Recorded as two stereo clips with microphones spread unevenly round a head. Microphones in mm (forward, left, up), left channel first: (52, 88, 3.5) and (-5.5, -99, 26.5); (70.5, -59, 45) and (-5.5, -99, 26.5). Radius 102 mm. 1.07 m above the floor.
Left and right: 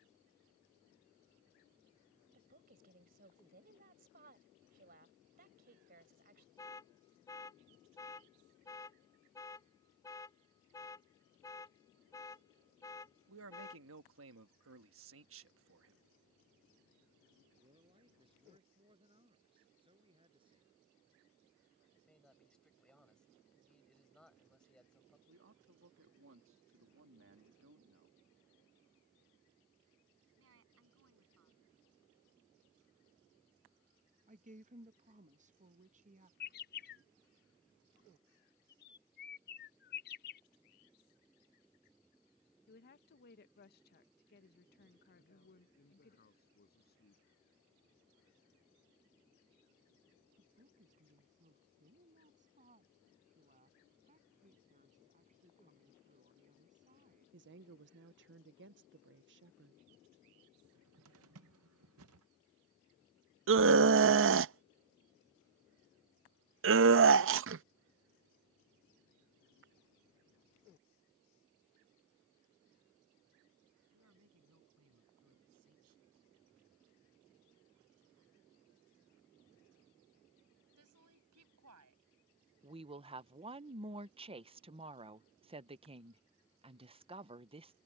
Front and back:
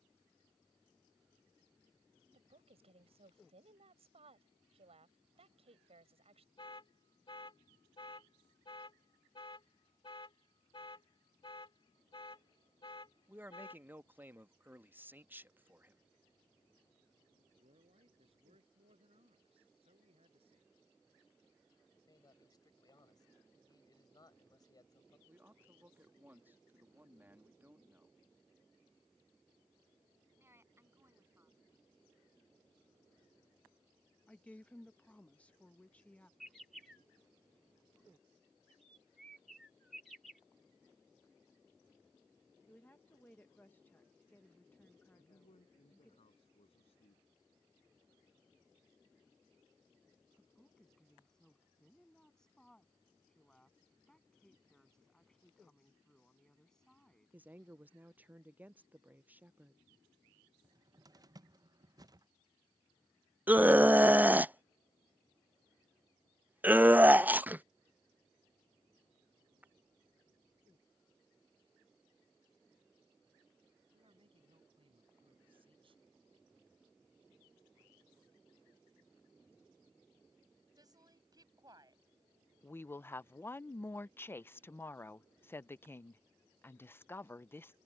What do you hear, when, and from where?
2.3 s a woman speaking: 160° right
6.6 s an alarm: straight ahead
13.3 s a man speaking: 85° right
17.6 s a man speaking: 175° right
21.9 s a man speaking: 15° right
25.3 s a man speaking: 85° right
30.4 s a woman speaking: 90° right
34.3 s a woman speaking: 50° right
36.4 s a bird: 115° left
42.7 s a woman speaking: 110° left
45.2 s a man speaking: 30° left
50.4 s a woman speaking: 55° right
57.3 s a woman speaking: 95° right
60.6 s a cupboard door: 120° right
63.5 s a scream: 80° right
69.6 s breaking glass: 80° right
73.9 s a man speaking: 135° right
80.8 s a woman speaking: 105° right
82.6 s a woman speaking: 45° right